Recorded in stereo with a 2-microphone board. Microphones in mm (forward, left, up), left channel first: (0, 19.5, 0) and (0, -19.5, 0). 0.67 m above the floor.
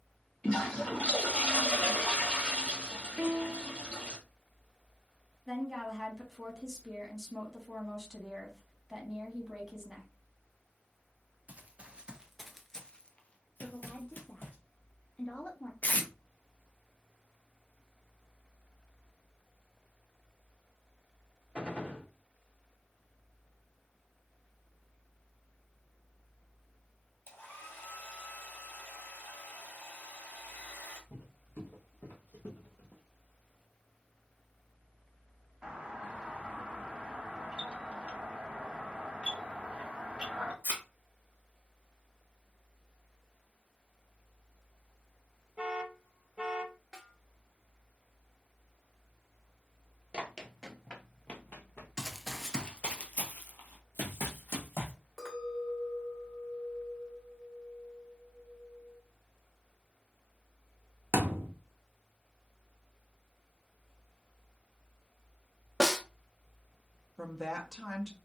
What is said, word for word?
Then Galahad put forth his spear and smote the foremost to the earth, that near he brake his neck. So the lad did that, and all at once From that time to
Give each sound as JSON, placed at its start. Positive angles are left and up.
{"t": 0.4, "sound": "a toilet flushing", "side_deg": 35, "distance_m": 1.2}
{"t": 3.2, "sound": "a piano", "side_deg": -35, "distance_m": 0.8}
{"t": 5.5, "sound": "a woman speaking", "side_deg": -15, "distance_m": 1.3}
{"t": 11.5, "sound": "running footsteps", "side_deg": -40, "distance_m": 0.8}
{"t": 13.6, "sound": "a woman speaking", "side_deg": 30, "distance_m": 0.5}
{"t": 15.8, "sound": "tape being pulled", "side_deg": 45, "distance_m": 0.6}
{"t": 21.6, "sound": "a gunshot", "side_deg": 30, "distance_m": 1.2}
{"t": 27.3, "sound": "a hair dryer", "side_deg": 60, "distance_m": 1.8}
{"t": 31.1, "sound": "footsteps", "side_deg": 55, "distance_m": 1.3}
{"t": 35.6, "sound": "a doorbell", "side_deg": -25, "distance_m": 1.1}
{"t": 40.6, "sound": "a thud", "side_deg": -55, "distance_m": 1.0}
{"t": 45.6, "sound": "an alarm", "side_deg": -20, "distance_m": 0.5}
{"t": 46.9, "sound": "a snare drum", "side_deg": -5, "distance_m": 0.9}
{"t": 50.1, "sound": "running footsteps", "side_deg": -25, "distance_m": 0.8}
{"t": 52.0, "sound": "running footsteps", "side_deg": -15, "distance_m": 0.6}
{"t": 55.2, "sound": "a clink", "side_deg": 10, "distance_m": 1.4}
{"t": 61.1, "sound": "a thud", "side_deg": -75, "distance_m": 0.5}
{"t": 65.8, "sound": "a snare drum", "side_deg": 5, "distance_m": 0.6}
{"t": 67.2, "sound": "a woman speaking", "side_deg": 5, "distance_m": 0.7}